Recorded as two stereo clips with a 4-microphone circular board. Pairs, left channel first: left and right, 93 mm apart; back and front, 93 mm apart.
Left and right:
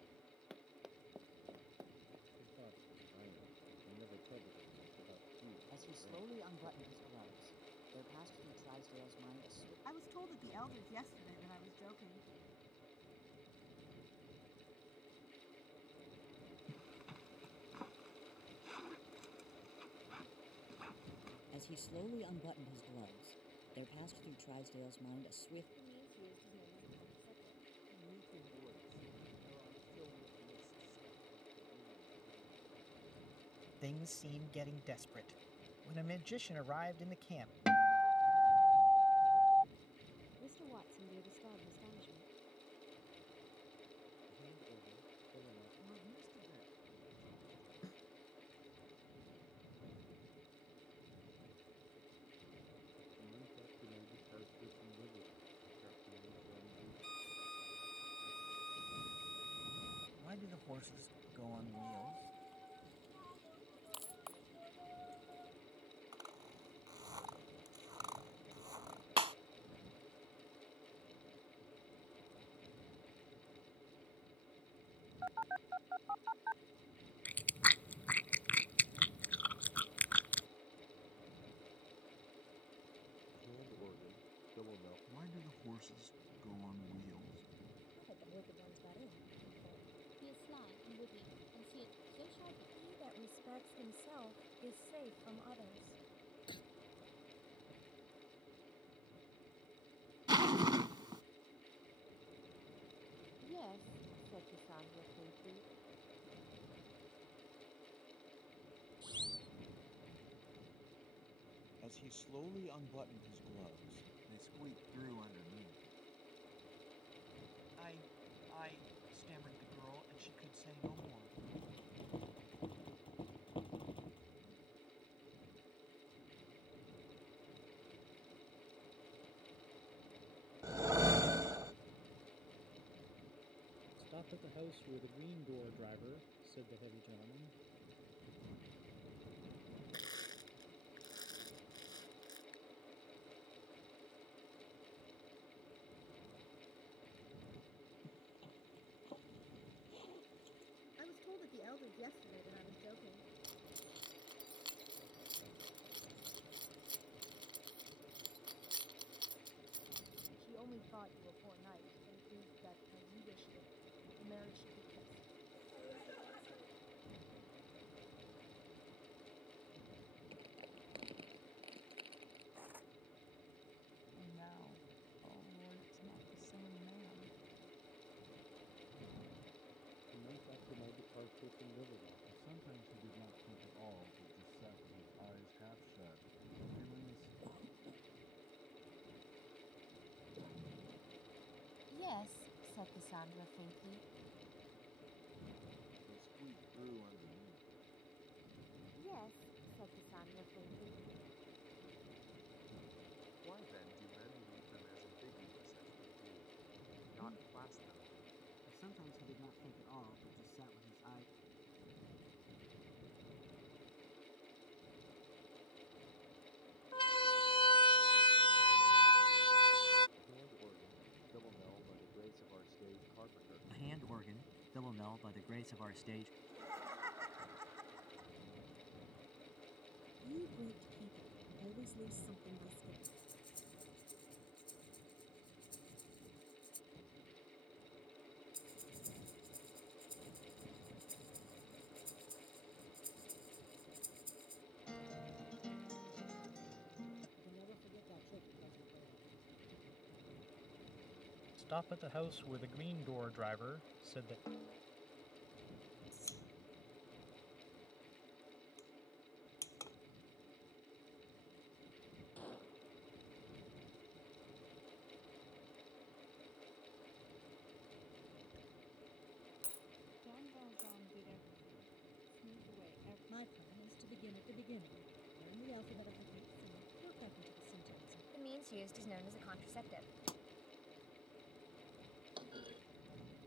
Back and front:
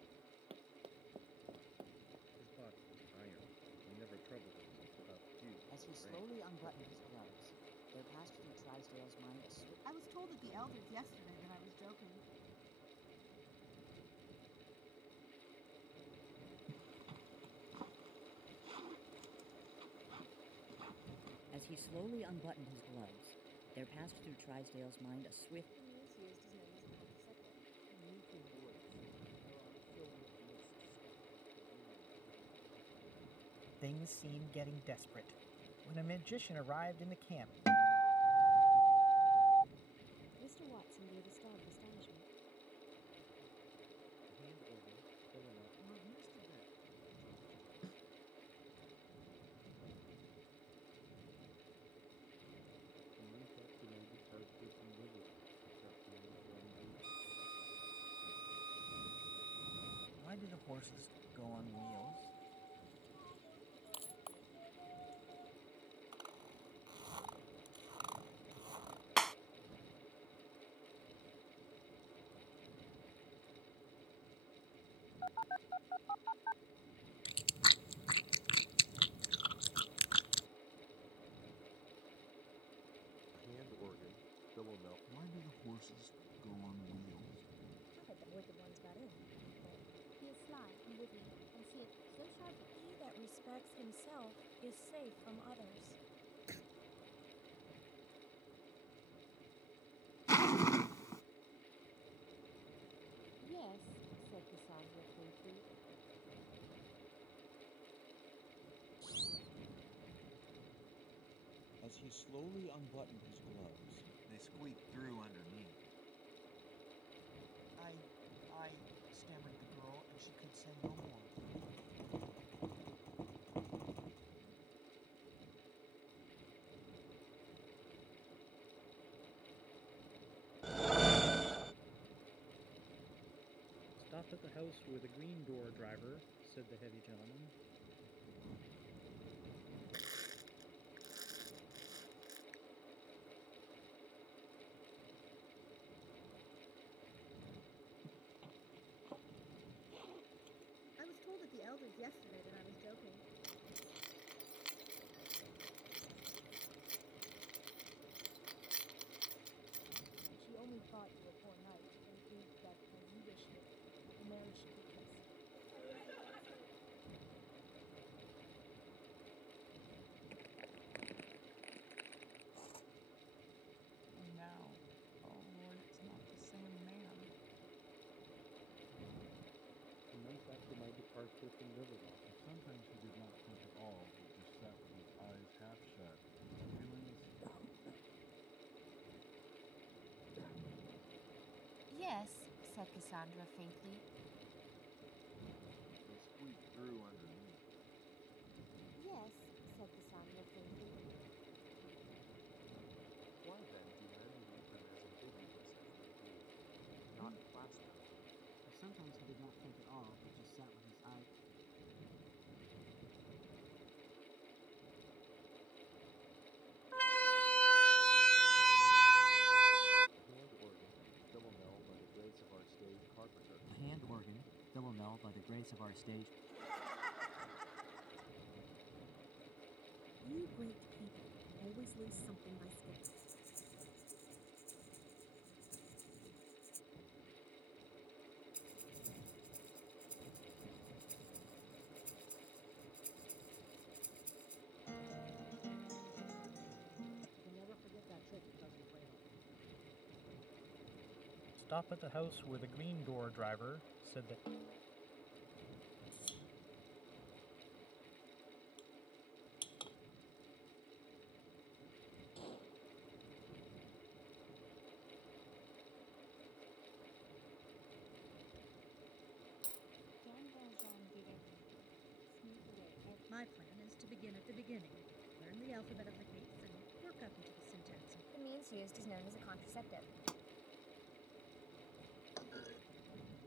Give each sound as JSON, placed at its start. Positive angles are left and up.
{"t": 0.5, "sound": "running footsteps", "azimuth_deg": 5}
{"t": 2.4, "sound": "a man speaking", "azimuth_deg": -100}
{"t": 5.7, "sound": "a man speaking", "azimuth_deg": -135}
{"t": 9.8, "sound": "a woman speaking", "azimuth_deg": 35}
{"t": 16.7, "sound": "a zipper", "azimuth_deg": -5}
{"t": 21.5, "sound": "a man speaking", "azimuth_deg": 75}
{"t": 25.8, "sound": "a woman speaking", "azimuth_deg": 55}
{"t": 27.9, "sound": "a man speaking", "azimuth_deg": -150}
{"t": 33.8, "sound": "a man speaking", "azimuth_deg": 170}
{"t": 37.7, "sound": "a guitar", "azimuth_deg": -165}
{"t": 40.4, "sound": "a woman speaking", "azimuth_deg": -170}
{"t": 44.3, "sound": "a man speaking", "azimuth_deg": 70}
{"t": 45.8, "sound": "a man speaking", "azimuth_deg": -135}
{"t": 47.8, "sound": "a snare drum", "azimuth_deg": 140}
{"t": 53.2, "sound": "a man speaking", "azimuth_deg": -30}
{"t": 57.0, "sound": "a violin", "azimuth_deg": 5}
{"t": 60.2, "sound": "a man speaking", "azimuth_deg": -130}
{"t": 61.7, "sound": "a dropped coin", "azimuth_deg": 180}
{"t": 66.1, "sound": "a zipper", "azimuth_deg": -40}
{"t": 69.2, "sound": "breaking glass", "azimuth_deg": -95}
{"t": 75.2, "sound": "a phone buzzing", "azimuth_deg": -155}
{"t": 77.2, "sound": "chewing", "azimuth_deg": 160}
{"t": 83.3, "sound": "a man speaking", "azimuth_deg": 95}
{"t": 85.1, "sound": "a man speaking", "azimuth_deg": -170}
{"t": 88.0, "sound": "a woman speaking", "azimuth_deg": 120}
{"t": 90.2, "sound": "a woman speaking", "azimuth_deg": 115}
{"t": 92.8, "sound": "a woman speaking", "azimuth_deg": -90}
{"t": 96.5, "sound": "a gunshot", "azimuth_deg": 60}
{"t": 100.3, "sound": "a zipper", "azimuth_deg": -125}
{"t": 103.4, "sound": "a woman speaking", "azimuth_deg": 170}
{"t": 109.0, "sound": "a siren", "azimuth_deg": -130}
{"t": 111.8, "sound": "a man speaking", "azimuth_deg": 175}
{"t": 114.3, "sound": "a man speaking", "azimuth_deg": -95}
{"t": 117.8, "sound": "a man speaking", "azimuth_deg": -15}
{"t": 120.8, "sound": "a rattle", "azimuth_deg": 115}
{"t": 124.2, "sound": "a splash", "azimuth_deg": 50}
{"t": 130.6, "sound": "a whoosh", "azimuth_deg": -90}
{"t": 134.0, "sound": "a man speaking", "azimuth_deg": -105}
{"t": 139.9, "sound": "crushing", "azimuth_deg": 45}
{"t": 142.5, "sound": "a finger snap", "azimuth_deg": 55}
{"t": 148.0, "sound": "a zipper", "azimuth_deg": 80}
{"t": 151.0, "sound": "a woman speaking", "azimuth_deg": 135}
{"t": 153.4, "sound": "keys jangling", "azimuth_deg": -75}
{"t": 160.4, "sound": "a woman speaking", "azimuth_deg": -170}
{"t": 165.5, "sound": "laughter", "azimuth_deg": 115}
{"t": 170.3, "sound": "crushing", "azimuth_deg": -110}
{"t": 172.5, "sound": "cutlery clinking", "azimuth_deg": -160}
{"t": 174.2, "sound": "a woman speaking", "azimuth_deg": 80}
{"t": 180.1, "sound": "a man speaking", "azimuth_deg": 100}
{"t": 182.3, "sound": "a man speaking", "azimuth_deg": -115}
{"t": 187.4, "sound": "a cough", "azimuth_deg": -115}
{"t": 191.9, "sound": "a woman speaking", "azimuth_deg": 90}
{"t": 196.1, "sound": "a man speaking", "azimuth_deg": -75}
{"t": 199.0, "sound": "a woman speaking", "azimuth_deg": 165}
{"t": 203.4, "sound": "a man speaking", "azimuth_deg": 150}
{"t": 207.2, "sound": "breathing", "azimuth_deg": 115}
{"t": 208.7, "sound": "a man speaking", "azimuth_deg": 35}
{"t": 216.9, "sound": "a siren", "azimuth_deg": 110}
{"t": 220.2, "sound": "a man speaking", "azimuth_deg": 140}
{"t": 223.7, "sound": "a man speaking", "azimuth_deg": 175}
{"t": 226.4, "sound": "laughter", "azimuth_deg": -95}
{"t": 230.2, "sound": "a woman speaking", "azimuth_deg": -70}
{"t": 233.0, "sound": "breathing", "azimuth_deg": 115}
{"t": 236.9, "sound": "knocking", "azimuth_deg": 145}
{"t": 238.5, "sound": "breathing", "azimuth_deg": -75}
{"t": 244.9, "sound": "a guitar", "azimuth_deg": 155}
{"t": 247.4, "sound": "a man speaking", "azimuth_deg": 100}
{"t": 251.6, "sound": "a man speaking", "azimuth_deg": -160}
{"t": 254.5, "sound": "a snare drum", "azimuth_deg": 145}
{"t": 256.1, "sound": "a pop", "azimuth_deg": 150}
{"t": 262.4, "sound": "a gunshot", "azimuth_deg": 165}
{"t": 268.5, "sound": "a dropped coin", "azimuth_deg": -155}
{"t": 270.2, "sound": "a woman speaking", "azimuth_deg": -165}
{"t": 273.3, "sound": "a woman speaking", "azimuth_deg": 80}
{"t": 278.3, "sound": "a woman speaking", "azimuth_deg": 165}
{"t": 280.3, "sound": "a pop", "azimuth_deg": 100}
{"t": 282.4, "sound": "a clunk", "azimuth_deg": -120}